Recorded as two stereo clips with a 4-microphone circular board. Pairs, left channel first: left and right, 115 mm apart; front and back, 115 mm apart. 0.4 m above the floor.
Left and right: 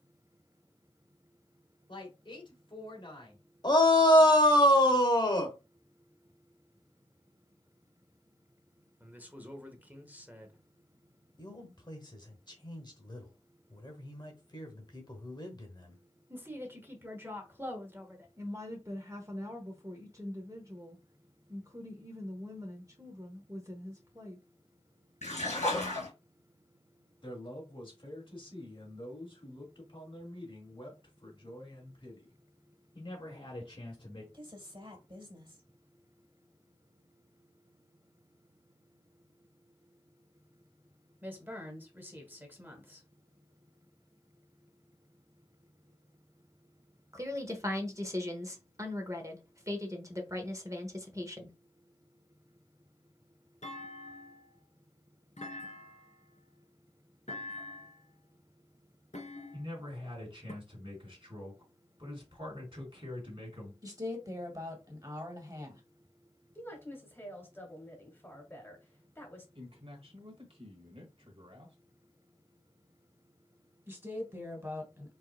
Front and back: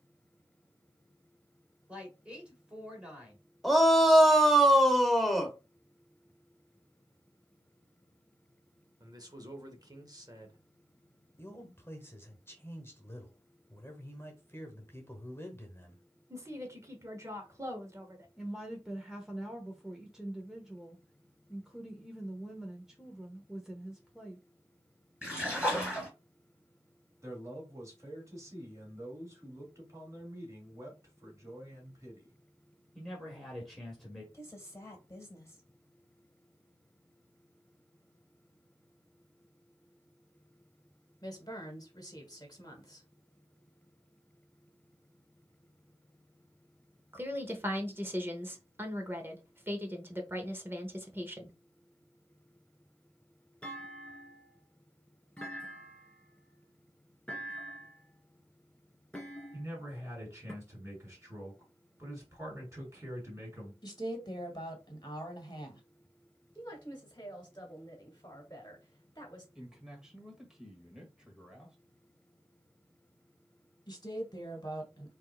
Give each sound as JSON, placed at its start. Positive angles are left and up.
{"t": 1.9, "sound": "a woman speaking", "azimuth_deg": 105, "distance_m": 1.8}
{"t": 3.6, "sound": "a shout", "azimuth_deg": 90, "distance_m": 1.1}
{"t": 9.0, "sound": "a man speaking", "azimuth_deg": -155, "distance_m": 1.0}
{"t": 11.4, "sound": "a man speaking", "azimuth_deg": 60, "distance_m": 1.2}
{"t": 16.3, "sound": "a woman speaking", "azimuth_deg": -145, "distance_m": 1.2}
{"t": 18.4, "sound": "a woman speaking", "azimuth_deg": -100, "distance_m": 0.9}
{"t": 25.2, "sound": "a splash", "azimuth_deg": 100, "distance_m": 2.5}
{"t": 27.2, "sound": "a man speaking", "azimuth_deg": 120, "distance_m": 2.5}
{"t": 33.0, "sound": "a man speaking", "azimuth_deg": 85, "distance_m": 1.4}
{"t": 34.3, "sound": "a woman speaking", "azimuth_deg": -60, "distance_m": 2.0}
{"t": 41.2, "sound": "a woman speaking", "azimuth_deg": -30, "distance_m": 1.5}
{"t": 47.1, "sound": "a woman speaking", "azimuth_deg": -125, "distance_m": 0.9}
{"t": 53.6, "sound": "a clunk", "azimuth_deg": 85, "distance_m": 2.0}
{"t": 59.5, "sound": "a man speaking", "azimuth_deg": -115, "distance_m": 2.0}
{"t": 63.8, "sound": "a woman speaking", "azimuth_deg": -40, "distance_m": 1.6}
{"t": 66.5, "sound": "a woman speaking", "azimuth_deg": 35, "distance_m": 1.4}
{"t": 69.5, "sound": "a man speaking", "azimuth_deg": -95, "distance_m": 1.5}
{"t": 73.9, "sound": "a woman speaking", "azimuth_deg": -30, "distance_m": 1.6}